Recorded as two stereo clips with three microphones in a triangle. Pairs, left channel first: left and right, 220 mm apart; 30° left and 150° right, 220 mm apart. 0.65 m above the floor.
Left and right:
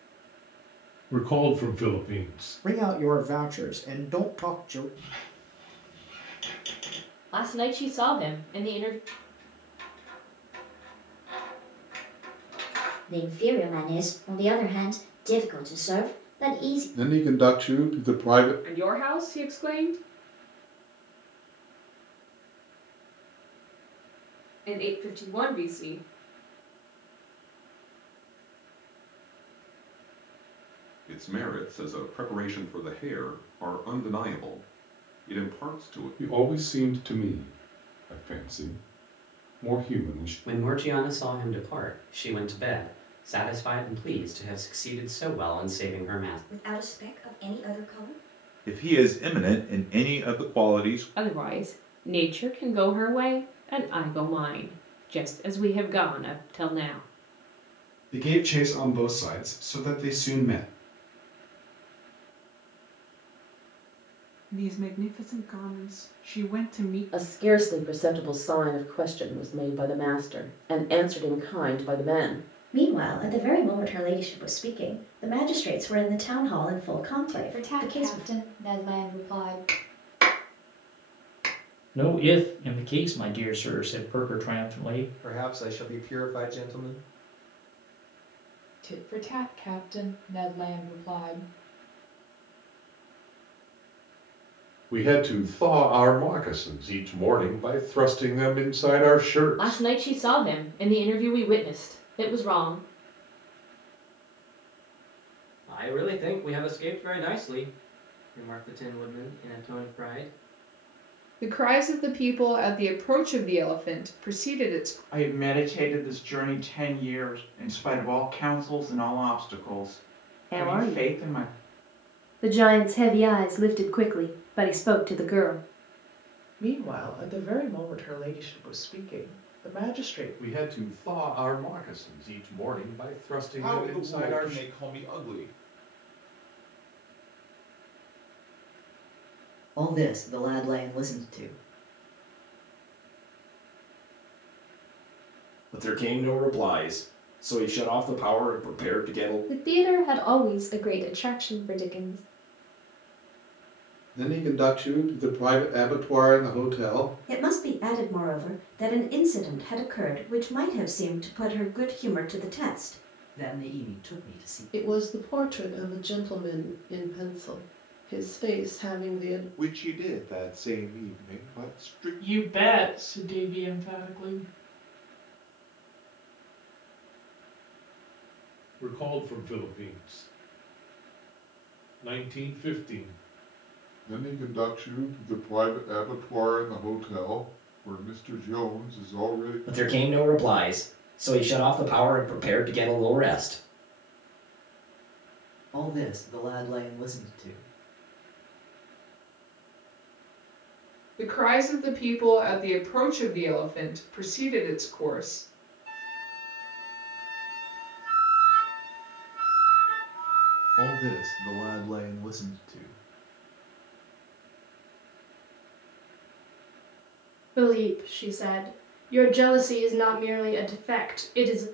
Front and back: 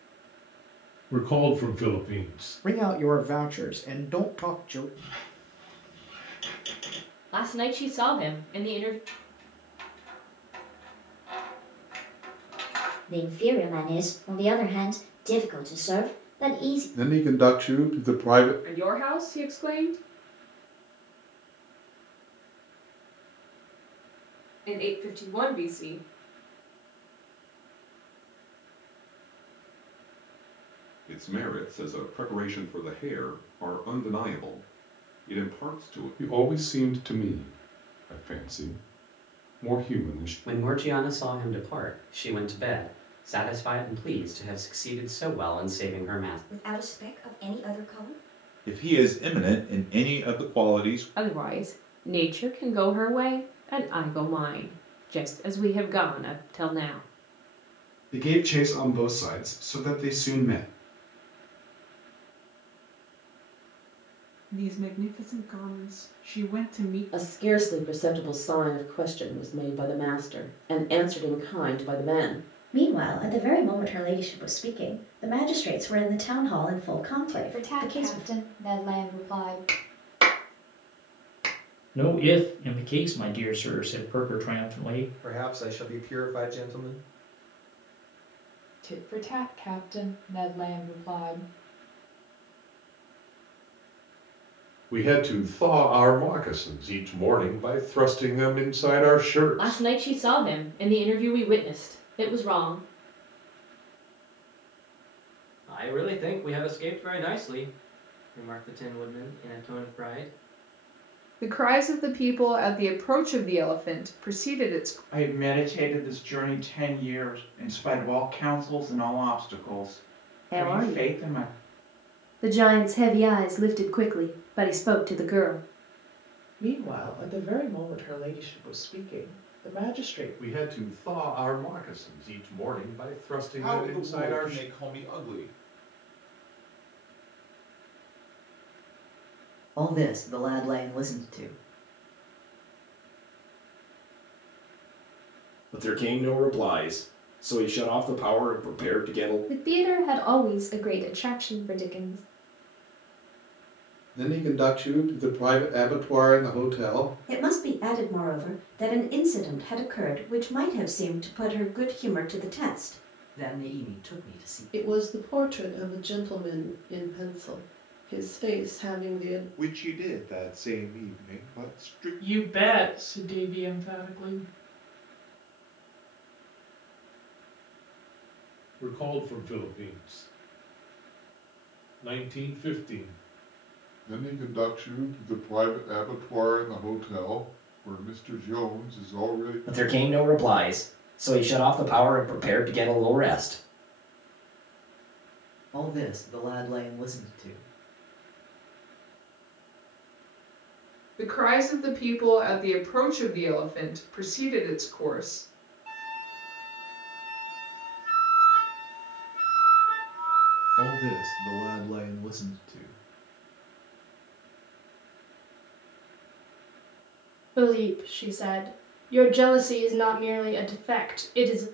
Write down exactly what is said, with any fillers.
We're called from Philippines. Bring out your vouchers and don't talk joke. Last night she saw him in the interview. The inferior man is, on the other hand, difficult to serve, but easy. Then he conducts you to the private... And your house, he exclaimed. In eight fifty-one B C. Its merits as a preparation for the hair are undeniable. It imparts to it... You always seemed to me, I fancy, more humanish. When Morgiana saw him depart, she went to bed, satisfied and pleased to have succeeded so well in saving her master. Without a speck of any other color? If he is eminent in any of the qualities... Otherwise, nature can go her way, and I go mine, just as we have gone up till now. They gave chase on both sides, so that they soon met. These magnificent garments, she went to meet... A scarcely perceptible sign of question was made by the master, and answered in kind by the men. Meanwhile, at the very moment her ladyship was speaking, the magistrates were in the town hall in full conclave. For tact, the case Captain, Ned Land replied. No if in the case, my dear sir, said Perker triumphantly. Perhaps I shall be purified, gentlemen. Tit for tat, Captain, Ned Land replied. We had to thaw our moccasins each morning by thrusting them inside our shirts. Last night she saw him in the interview we witnessed. It was wrong. I really think we have escaped very nicely, remarked the Tin Woodman in a tone of pride. The cries of the people at the approach of the elephant preceded its... I have meditated this journey ten years, in spite of all counsels and all obstacles. How are you? Faith in my... The giant's heavy eyes lifted quickly, but he spoke to the girl. Meanwhile, at the very moment her ladyship was speaking, the magistrate... We had to thaw our moccasins each morning by thrusting How them in the inside world our... can they call me ugly? All this the lad lay and listened to. But there came no replies, so he shut off the power and prepared to get a... The theatre had always a great attraction for Dickens. Then he conducts you to the private abattoir in the hotel. It must be added, moreover, that an incident had occurred which might have seemed to put her good humor to the test. Then Naomi took me to see... It was the portrait of a gentleman in pencil, his face having the... Ad which he did that same evening, but strict... You bet, said Davy emphatically. We're called from Philippines. nineteen fifteen. Then he conducts you to the private abattoir in the hotel, where Mister Jones is already... But there came no replies, so he shut off the power and prepared to get a little rest. All this the lad lay and listened to. The cries of the people at the approach of the elephant preceded its course. All this the lad lay and listened to. Philippe, she said, your jealousy is not merely a defect, it is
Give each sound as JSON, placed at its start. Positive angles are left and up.
{"t": 1.1, "sound": "a man speaking", "azimuth_deg": 60, "distance_m": 0.5}
{"t": 2.6, "sound": "a man speaking", "azimuth_deg": -45, "distance_m": 0.5}
{"t": 5.0, "sound": "a squeak", "azimuth_deg": 30, "distance_m": 1.7}
{"t": 7.3, "sound": "a woman speaking", "azimuth_deg": 20, "distance_m": 1.2}
{"t": 9.1, "sound": "scissors", "azimuth_deg": -65, "distance_m": 1.0}
{"t": 13.1, "sound": "a woman speaking", "azimuth_deg": 70, "distance_m": 1.4}
{"t": 16.9, "sound": "a man speaking", "azimuth_deg": -85, "distance_m": 0.6}
{"t": 18.6, "sound": "a woman speaking", "azimuth_deg": -85, "distance_m": 0.6}
{"t": 24.7, "sound": "a woman speaking", "azimuth_deg": 45, "distance_m": 1.4}
{"t": 31.1, "sound": "a man speaking", "azimuth_deg": 5, "distance_m": 0.8}
{"t": 36.2, "sound": "a man speaking", "azimuth_deg": -60, "distance_m": 0.9}
{"t": 40.5, "sound": "a man speaking", "azimuth_deg": 55, "distance_m": 1.6}
{"t": 46.5, "sound": "a woman speaking", "azimuth_deg": 105, "distance_m": 1.5}
{"t": 48.7, "sound": "a man speaking", "azimuth_deg": -160, "distance_m": 0.5}
{"t": 51.2, "sound": "a woman speaking", "azimuth_deg": -90, "distance_m": 0.6}
{"t": 58.1, "sound": "a man speaking", "azimuth_deg": 40, "distance_m": 1.9}
{"t": 64.5, "sound": "a woman speaking", "azimuth_deg": -175, "distance_m": 0.6}
{"t": 67.1, "sound": "a woman speaking", "azimuth_deg": -10, "distance_m": 1.1}
{"t": 72.7, "sound": "a woman speaking", "azimuth_deg": 50, "distance_m": 1.2}
{"t": 77.3, "sound": "a woman speaking", "azimuth_deg": -45, "distance_m": 1.3}
{"t": 79.7, "sound": "a clap", "azimuth_deg": -95, "distance_m": 0.9}
{"t": 82.0, "sound": "a man speaking", "azimuth_deg": 50, "distance_m": 0.8}
{"t": 85.2, "sound": "a man speaking", "azimuth_deg": 145, "distance_m": 1.0}
{"t": 88.8, "sound": "a woman speaking", "azimuth_deg": 100, "distance_m": 1.0}
{"t": 94.9, "sound": "a man speaking", "azimuth_deg": -130, "distance_m": 1.0}
{"t": 99.6, "sound": "a woman speaking", "azimuth_deg": 155, "distance_m": 0.7}
{"t": 105.7, "sound": "a man speaking", "azimuth_deg": 110, "distance_m": 1.7}
{"t": 111.4, "sound": "a woman speaking", "azimuth_deg": -75, "distance_m": 0.6}
{"t": 115.1, "sound": "a woman speaking", "azimuth_deg": 20, "distance_m": 1.7}
{"t": 120.5, "sound": "a woman speaking", "azimuth_deg": 160, "distance_m": 0.6}
{"t": 126.6, "sound": "a woman speaking", "azimuth_deg": 180, "distance_m": 0.9}
{"t": 130.4, "sound": "a man speaking", "azimuth_deg": 110, "distance_m": 1.6}
{"t": 133.6, "sound": "a man speaking", "azimuth_deg": -140, "distance_m": 1.1}
{"t": 139.8, "sound": "a man speaking", "azimuth_deg": -75, "distance_m": 1.0}
{"t": 145.7, "sound": "a man speaking", "azimuth_deg": 35, "distance_m": 1.3}
{"t": 149.5, "sound": "a woman speaking", "azimuth_deg": 145, "distance_m": 0.7}
{"t": 154.2, "sound": "a man speaking", "azimuth_deg": -115, "distance_m": 1.0}
{"t": 157.3, "sound": "a woman speaking", "azimuth_deg": 100, "distance_m": 1.5}
{"t": 163.3, "sound": "a man speaking", "azimuth_deg": 45, "distance_m": 1.9}
{"t": 164.7, "sound": "a woman speaking", "azimuth_deg": 155, "distance_m": 0.7}
{"t": 169.6, "sound": "a man speaking", "azimuth_deg": -140, "distance_m": 0.7}
{"t": 172.2, "sound": "a woman speaking", "azimuth_deg": 35, "distance_m": 1.9}
{"t": 178.8, "sound": "a man speaking", "azimuth_deg": 70, "distance_m": 1.4}
{"t": 184.1, "sound": "a man speaking", "azimuth_deg": 125, "distance_m": 1.1}
{"t": 189.7, "sound": "a man speaking", "azimuth_deg": -75, "distance_m": 1.2}
{"t": 195.7, "sound": "a man speaking", "azimuth_deg": 35, "distance_m": 1.5}
{"t": 201.2, "sound": "a woman speaking", "azimuth_deg": 40, "distance_m": 1.8}
{"t": 205.9, "sound": "a flute", "azimuth_deg": -90, "distance_m": 0.7}
{"t": 210.8, "sound": "a man speaking", "azimuth_deg": 25, "distance_m": 0.7}
{"t": 217.6, "sound": "a woman speaking", "azimuth_deg": -90, "distance_m": 1.0}